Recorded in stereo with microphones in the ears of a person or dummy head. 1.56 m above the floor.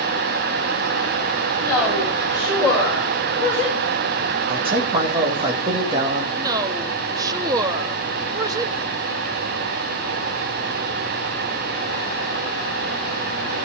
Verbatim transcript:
No. Sure. Where's it? I'll take my oath. I put it down. No. Sure. Where's it?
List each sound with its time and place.
1.6 s a woman speaking: 15° left (ahead or behind), 8 m; by 3.8 s 5° left (ahead or behind), 7 m
4.5 s a man speaking: 25° right (ahead or behind), 2.5 m
6.4 s a woman speaking: 15° right (ahead or behind), 1.2 m